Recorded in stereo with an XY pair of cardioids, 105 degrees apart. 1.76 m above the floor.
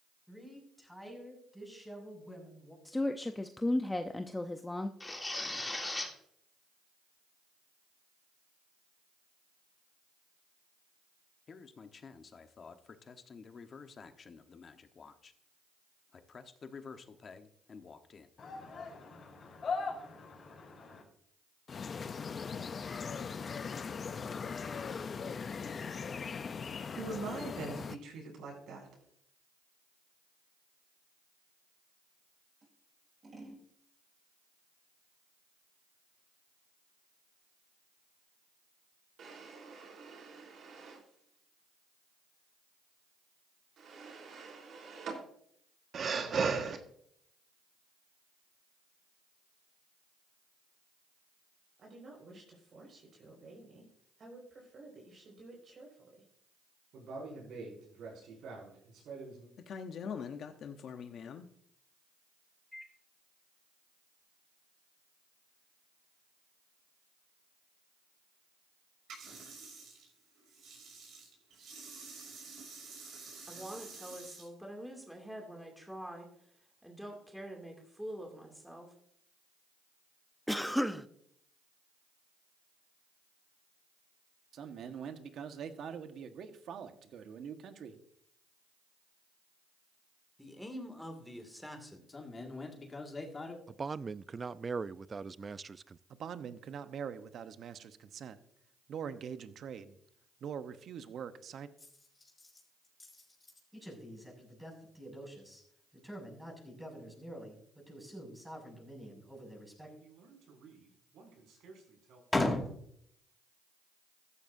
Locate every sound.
0.3 s a woman speaking: straight ahead, 6.5 m; by 2.8 s 10° left, 7.5 m
2.9 s a woman speaking: 15° left, 0.7 m
5.0 s tearing paper: 15° left, 2.5 m
11.5 s a man speaking: 40° left, 1.2 m
18.4 s a shout: 40° left, 4 m
21.7 s a bird: 40° left, 0.6 m
27.0 s a woman speaking: 65° right, 8.5 m
32.6 s scissors: 30° right, 7 m
39.2 s a drawer: 55° right, 3.5 m
45.9 s breathing: 50° right, 1.6 m
51.8 s a woman speaking: 45° right, 5.5 m
56.9 s a man speaking: 70° right, 6 m
59.6 s a man speaking: 60° left, 0.9 m
62.7 s a microwave: 15° left, 7 m
69.1 s a running tap: 65° right, 6 m
73.5 s a woman speaking: straight ahead, 2.5 m
80.5 s a cough: 5° left, 0.9 m
84.5 s a man speaking: 60° right, 1.5 m
90.4 s a man speaking: 5° left, 2.5 m
92.1 s a man speaking: 30° left, 2 m
93.7 s a man speaking: 30° right, 0.5 m
96.1 s a man speaking: 55° right, 0.9 m
101.8 s a dropped coin: 20° left, 6 m
103.7 s a man speaking: 5° right, 6.5 m
110.0 s a man speaking: 70° right, 6.5 m
112.3 s a door slam: 20° left, 2 m